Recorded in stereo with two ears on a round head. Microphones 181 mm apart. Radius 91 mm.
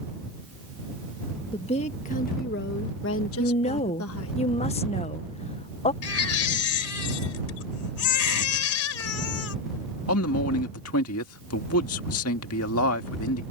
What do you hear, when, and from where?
1.5 s a woman speaking: 25° left (ahead or behind); by 4.4 s 80° left
3.4 s a woman speaking: 35° left (ahead or behind)
6.0 s a baby crying: 85° left
10.1 s a man speaking: 85° left